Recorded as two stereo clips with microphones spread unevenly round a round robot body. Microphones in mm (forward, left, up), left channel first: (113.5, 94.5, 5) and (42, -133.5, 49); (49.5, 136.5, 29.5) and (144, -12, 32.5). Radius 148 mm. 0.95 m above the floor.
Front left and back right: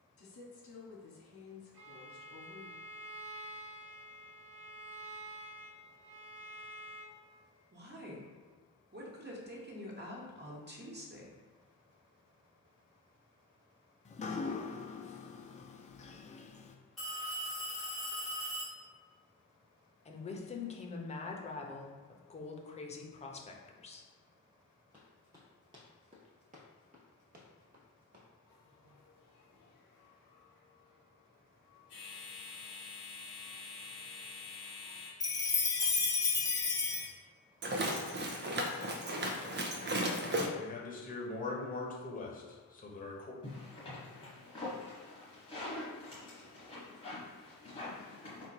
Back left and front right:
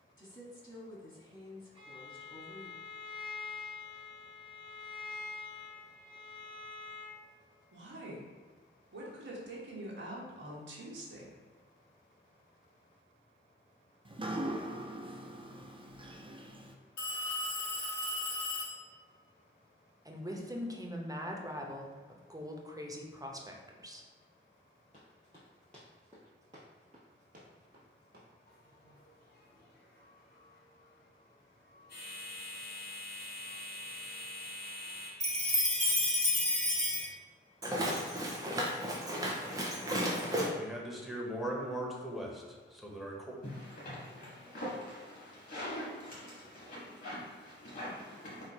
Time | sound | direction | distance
0.2 | a woman speaking | 55° left | 1.9 m
1.7 | a violin | 130° right | 0.7 m
7.7 | a woman speaking | 55° right | 1.2 m
14.1 | dripping | 5° left | 0.6 m
17.0 | a phone ringing | 160° left | 0.8 m
20.1 | a woman speaking | 15° left | 0.9 m
24.9 | running footsteps | straight behind | 1.3 m
28.5 | a bell | 100° left | 1.8 m
35.2 | a chime | 5° right | 1.1 m
37.6 | a rattle | 115° right | 0.6 m
40.6 | a man speaking | 30° left | 1.2 m
43.4 | a zipper | 150° left | 1.0 m